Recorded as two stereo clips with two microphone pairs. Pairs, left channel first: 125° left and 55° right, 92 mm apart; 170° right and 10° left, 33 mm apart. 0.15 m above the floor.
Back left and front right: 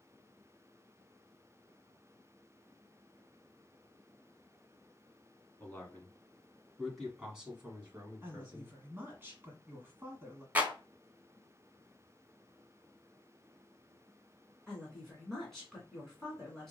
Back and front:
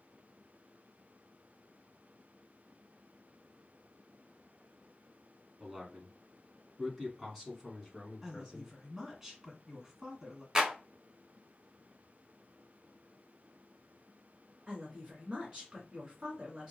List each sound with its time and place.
5.6 s a man speaking: 85° left, 1.4 m; by 8.8 s 100° right, 1.7 m
8.2 s a woman speaking: 60° right, 1.7 m
10.6 s a clap: 40° right, 0.9 m
14.7 s a woman speaking: 45° left, 1.7 m